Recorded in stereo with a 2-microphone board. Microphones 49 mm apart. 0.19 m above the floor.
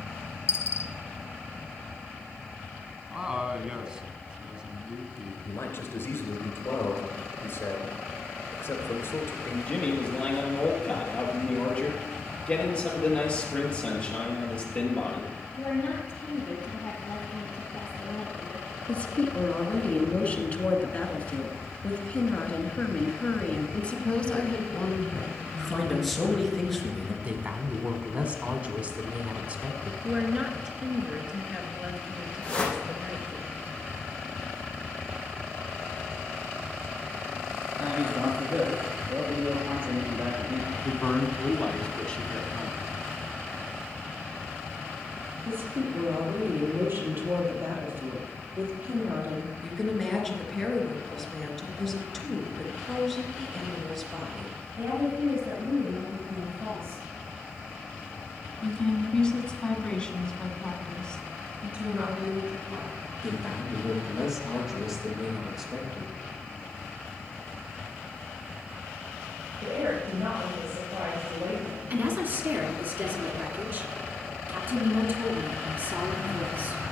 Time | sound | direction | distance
0.5 | a dropped coin | 70° left (ahead or behind) | 0.8 m
3.1 | a man speaking | 20° right (ahead or behind) | 1.2 m
5.5 | a man speaking | 60° left (ahead or behind) | 2.5 m
9.7 | a man speaking | 25° left (ahead or behind) | 3.5 m
15.6 | a woman speaking | 35° left (ahead or behind) | 4.5 m
18.9 | a woman speaking | 30° left (ahead or behind) | 1.8 m
23.7 | a woman speaking | 25° left (ahead or behind) | 1.3 m
25.5 | a man speaking | centre (ahead or behind) | 3.5 m
27.2 | a man speaking | 30° right (ahead or behind) | 1.1 m
30.0 | a woman speaking | 20° right (ahead or behind) | 2 m
32.4 | a whoosh | 20° left (ahead or behind) | 5.5 m
37.8 | a man speaking | 45° right (ahead or behind) | 2.5 m
40.8 | a man speaking | 25° left (ahead or behind) | 1.1 m
45.5 | a woman speaking | 55° right (ahead or behind) | 4.5 m
49.6 | a woman speaking | 5° left (ahead or behind) | 3 m
54.8 | a woman speaking | 60° right (ahead or behind) | 2.5 m
58.6 | a woman speaking | 20° left (ahead or behind) | 1.8 m
61.6 | a woman speaking | 30° right (ahead or behind) | 2.5 m
63.2 | a man speaking | 10° right (ahead or behind) | 4 m
69.6 | a woman speaking | 75° right (ahead or behind) | 4 m
71.9 | a woman speaking | 50° right (ahead or behind) | 2 m